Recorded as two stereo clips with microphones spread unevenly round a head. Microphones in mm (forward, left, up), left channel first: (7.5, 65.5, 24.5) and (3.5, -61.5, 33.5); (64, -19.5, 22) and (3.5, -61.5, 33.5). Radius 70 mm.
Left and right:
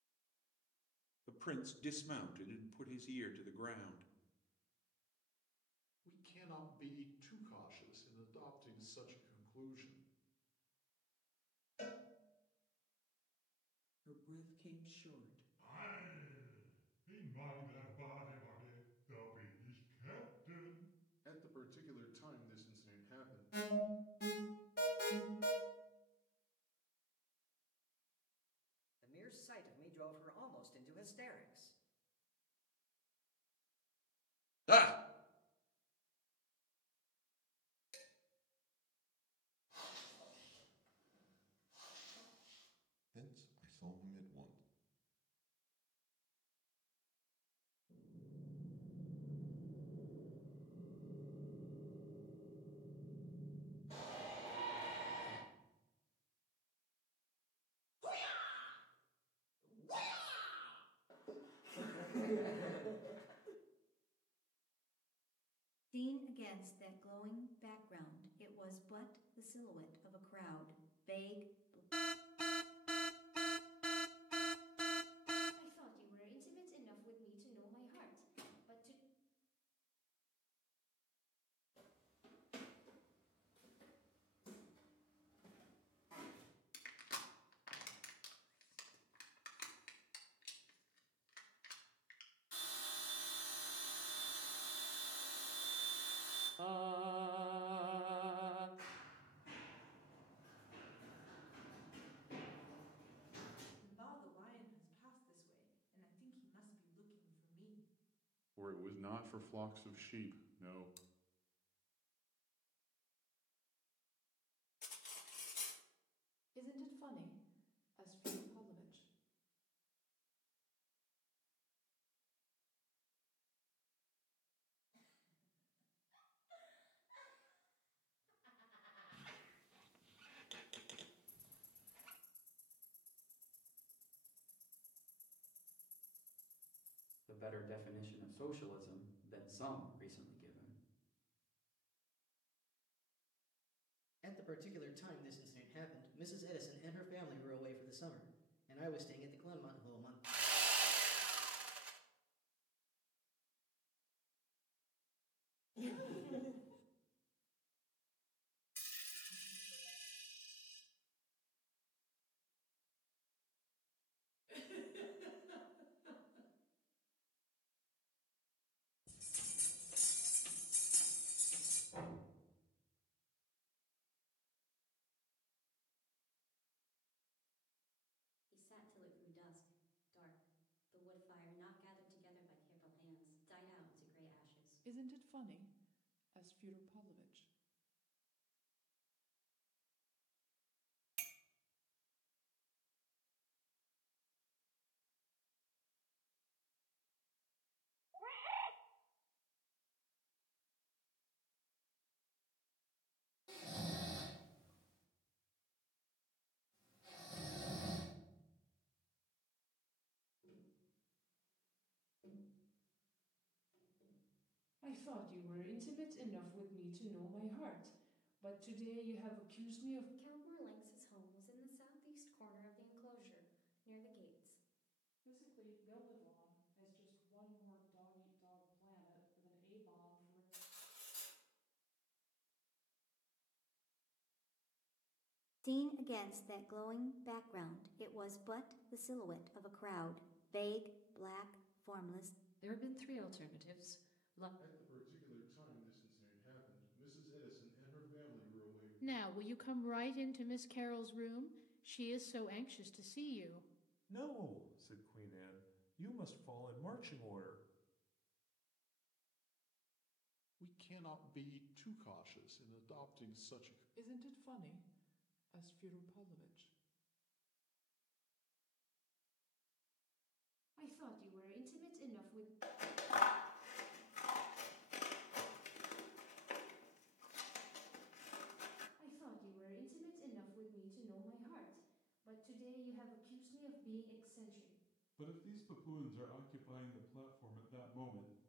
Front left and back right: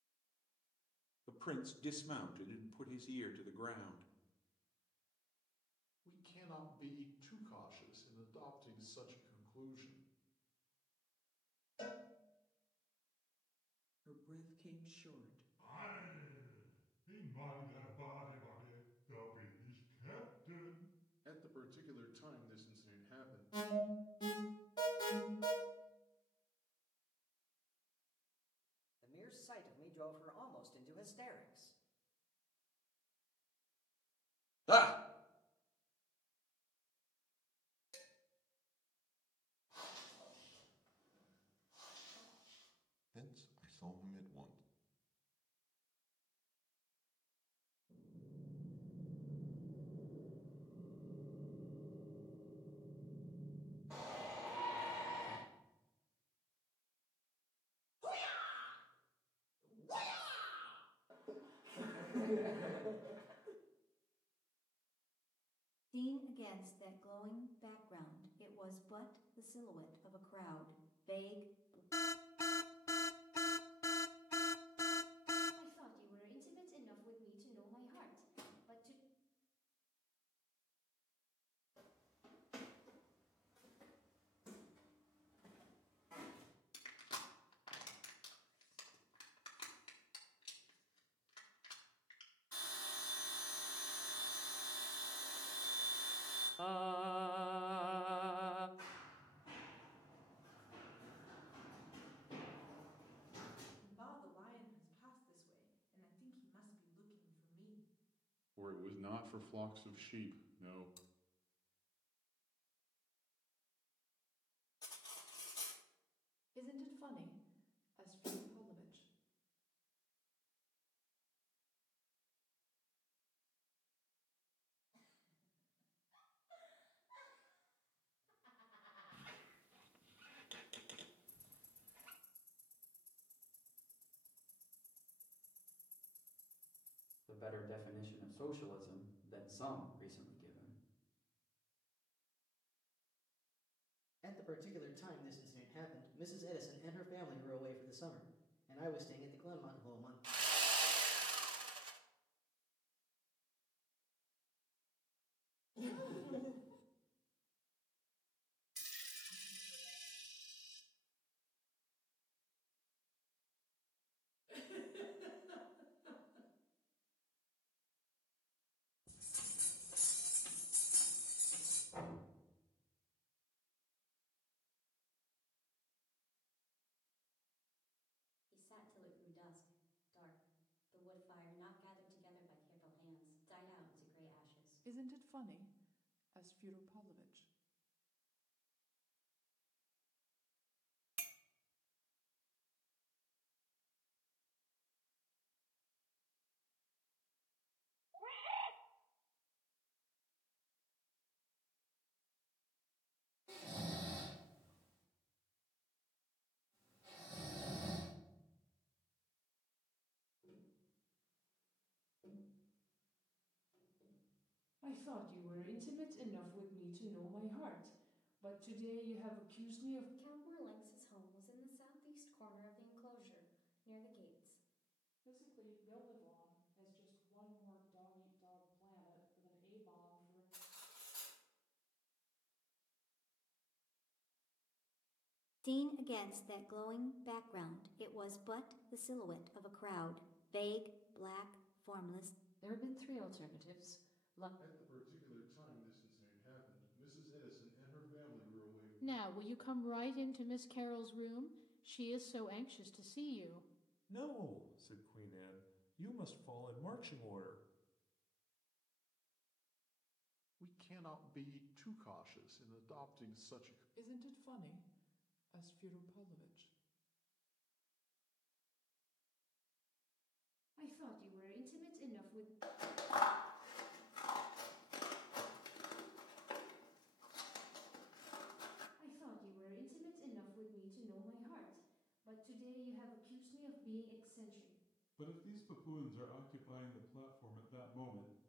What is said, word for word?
The prince dismounted and put his ear to the ground. We cannot be too cautious in adopting such a conclusion. Her breath came short. At the particular time this incident happened, the mere sight of me drove her almost into hysterics. Ah! Hence, I saw him at once. Seen against that glowing background, it was but the silhouette of a crowd, vague. I thought you were intimate enough with me to know my heart, but to... Uh... Bao the lion has passed this way, and I think he must be looking for me. For it was not for flocks of sheep, no. Isn't it funny? As for Pavlovich. The better definition of socialism than some recently given. At the particular time this incident happened, Missus Edison and her family were away for the summer, and I was staying at the Glenmont Home on... He sat till it grew dusk, dark. The wood fire, not gathered together by careful hands, died out into gray ashes. Isn't it funny? As Fyodor Pavlovich. I thought you were intimate enough with me to know my heart, but today you have accused me of... Count Marlanx's home was in the southeast corner of the enclosure, near the gates. Physically, they'll live on as just one more dog-eat-dog planet with an A-bomb for... Seen against that glowing background, it was but the silhouette of a crowd, vague, black, formless. There have been three alternatives. At the particular time this incident happened, Missus Edison and her family were away. Now, will you come right into Miss Carroll's room? She is so anxious to see you. No, said Queen Anne. You must fall in marching order. We cannot be too cautious in adopting such a... Isn't it funny? As Fyodor Pavlovich. I thought you were intimate enough with... intimate enough with me to know my heart, but today you have accused me of being eccentric. But if these baboons are occupying the platform at that moment,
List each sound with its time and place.
1.3 s a man speaking: 60° left, 0.9 m
6.0 s a man speaking: 75° left, 2.5 m
11.8 s a cowbell: 60° left, 5 m
14.1 s a woman speaking: 135° left, 2 m
15.6 s singing: 65° left, 3 m
21.2 s a man speaking: 160° left, 2.0 m
23.5 s an alarm: 90° left, 2.5 m
29.0 s a man speaking: 80° left, 1.5 m
34.7 s a shout: 95° left, 0.7 m
37.9 s dishes clattering: 105° left, 2.5 m
39.7 s breathing: 100° left, 6 m
43.1 s a man speaking: 80° right, 1.2 m
47.9 s breathing: 115° left, 4 m
53.9 s a shout: 125° left, 5 m
58.0 s a shout: 90° left, 7 m
61.1 s laughter: 155° left, 1.0 m
65.9 s a woman speaking: 80° left, 1.2 m
71.9 s an alarm: 10° left, 0.6 m
75.6 s a woman speaking: 120° left, 3.5 m
77.9 s a microwave: 105° left, 2.5 m
81.8 s footsteps: 120° left, 2.5 m; by 86.5 s 145° left, 4.5 m
86.7 s crushing: 80° left, 1.7 m
92.5 s a bell: 110° left, 5 m
96.6 s singing: 65° right, 0.7 m
98.8 s running footsteps: 100° left, 5 m; by 103.7 s 90° left, 9 m
103.8 s a woman speaking: 115° left, 4.5 m
108.6 s a man speaking: 165° right, 0.9 m
111.0 s chewing: 60° left, 0.6 m
114.8 s cutlery clinking: 85° left, 1.2 m
116.5 s a woman speaking: 150° left, 3.5 m
118.2 s a snare drum: 75° left, 1.2 m
124.9 s a giggle: 80° left, 6.5 m
129.1 s a squeak: 165° right, 0.7 m
131.3 s ticking: 120° left, 6 m
137.3 s a man speaking: 80° left, 2.5 m
144.2 s a man speaking: 110° left, 1.6 m
150.2 s sawing: 170° right, 1.1 m
155.8 s laughter: 50° left, 1.1 m
158.8 s a dropped coin: 155° left, 1.2 m
164.5 s a giggle: 65° left, 4.5 m
169.1 s a bell: 110° left, 2.0 m
171.9 s knocking: 135° left, 4.5 m
178.5 s a woman speaking: 80° left, 4 m
184.8 s a woman speaking: 120° right, 0.7 m
191.2 s a clink: 105° right, 0.9 m
198.1 s a bird: 160° right, 0.5 m
203.5 s snoring: 145° left, 2.5 m
210.4 s tapping: 95° left, 5 m
214.8 s a woman speaking: 170° left, 4 m
220.2 s a woman speaking: 65° left, 2 m
225.2 s a woman speaking: 80° left, 2 m
230.5 s cutlery clinking: 120° left, 6 m
235.6 s a woman speaking: 25° left, 0.6 m
242.6 s a woman speaking: 95° left, 1.1 m
244.6 s a man speaking: 80° left, 5.5 m
249.0 s a woman speaking: 65° left, 0.5 m
254.1 s a man speaking: 25° left, 1.1 m
260.6 s a man speaking: 135° left, 0.7 m
264.0 s a woman speaking: 40° left, 1.0 m
270.8 s a woman speaking: straight behind, 2.5 m
272.6 s scissors: 60° left, 0.5 m
279.0 s a woman speaking: 165° left, 3 m
285.2 s a man speaking: 40° left, 1.4 m